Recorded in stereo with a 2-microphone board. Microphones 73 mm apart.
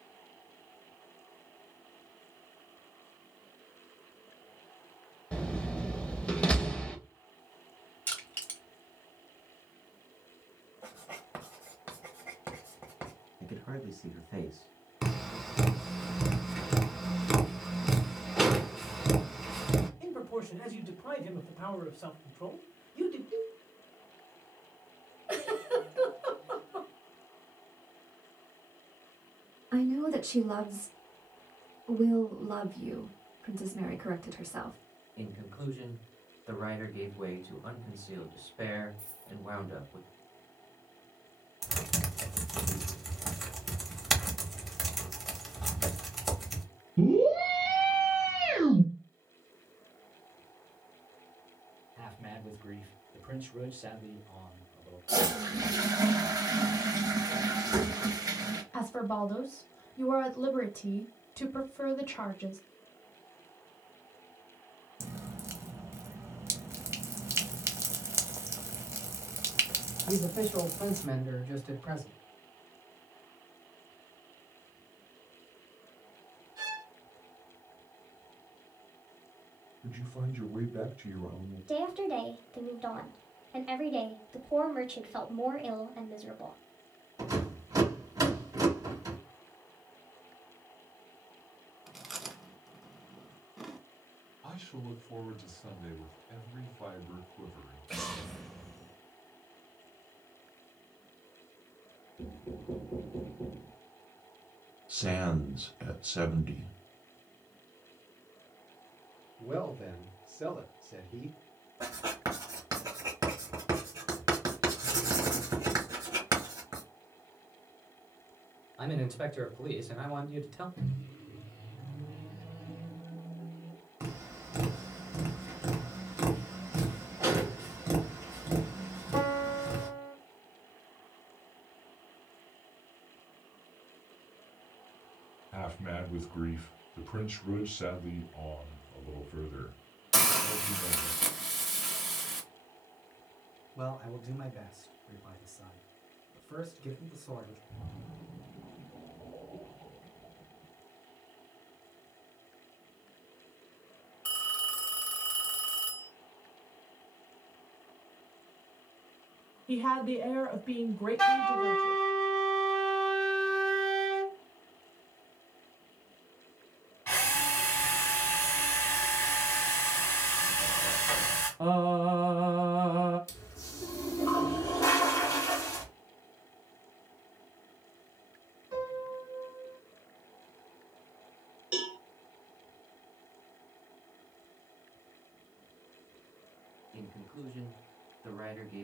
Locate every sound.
5.3 s a door slam: 15° left (ahead or behind), 0.6 m
8.1 s crushing: 25° left (ahead or behind), 1.2 m
10.8 s writing: 25° right (ahead or behind), 1.0 m
13.4 s a man speaking: 60° right (ahead or behind), 1.9 m
15.0 s tapping: centre (ahead or behind), 0.6 m
20.0 s a man speaking: 25° left (ahead or behind), 1.5 m
23.3 s a cowbell: 15° right (ahead or behind), 1.3 m
25.3 s a giggle: 25° right (ahead or behind), 1.3 m
29.7 s a woman speaking: 35° right (ahead or behind), 1.0 m
35.2 s a man speaking: 40° right (ahead or behind), 1.7 m
39.0 s a dropped coin: 80° right, 1.2 m
41.6 s typing on a keyboard: centre (ahead or behind), 0.9 m
47.0 s a scream: centre (ahead or behind), 1.3 m
52.0 s a man speaking: 25° right (ahead or behind), 0.9 m
55.1 s a toilet flushing: 60° right (ahead or behind), 0.6 m
58.7 s a woman speaking: 40° left (ahead or behind), 1.1 m
65.0 s dripping: 40° right (ahead or behind), 0.6 m
70.1 s a man speaking: 30° right (ahead or behind), 1.6 m
76.6 s a violin: 70° right (ahead or behind), 1.7 m
79.8 s a man speaking: 25° right (ahead or behind), 0.9 m
81.7 s a woman speaking: 10° right (ahead or behind), 1.2 m
87.2 s a rattle: 60° right (ahead or behind), 1.5 m
91.9 s chewing: centre (ahead or behind), 0.6 m
94.4 s a man speaking: 5° left (ahead or behind), 1.3 m
97.9 s an explosion: 5° left (ahead or behind), 0.6 m
102.2 s knocking: 55° right (ahead or behind), 1.9 m
104.9 s a man speaking: 20° right (ahead or behind), 1.2 m
109.4 s a man speaking: 15° right (ahead or behind), 1.0 m
111.8 s writing: 60° right (ahead or behind), 1.8 m
118.8 s a man speaking: 10° right (ahead or behind), 1.1 m
120.8 s a microwave: 55° right (ahead or behind), 1.3 m
124.0 s tapping: 40° right (ahead or behind), 1.0 m
129.1 s a piano: 85° right, 1.5 m
135.5 s a man speaking: 20° left (ahead or behind), 1.2 m
140.1 s a hiss: 5° left (ahead or behind), 0.8 m
143.8 s a man speaking: centre (ahead or behind), 1.6 m
147.7 s a splash: 35° right (ahead or behind), 1.8 m
154.2 s a phone ringing: 25° left (ahead or behind), 0.8 m
159.7 s a woman speaking: 20° left (ahead or behind), 0.9 m
161.2 s a flute: 10° left (ahead or behind), 0.6 m
167.1 s a drill: 35° left (ahead or behind), 0.9 m
171.6 s singing: 65° right (ahead or behind), 0.9 m
173.3 s a toilet flushing: 45° left (ahead or behind), 0.9 m
178.7 s a piano: 60° right (ahead or behind), 1.2 m
181.7 s a cowbell: 20° right (ahead or behind), 1.1 m
186.9 s a man speaking: 40° right (ahead or behind), 1.7 m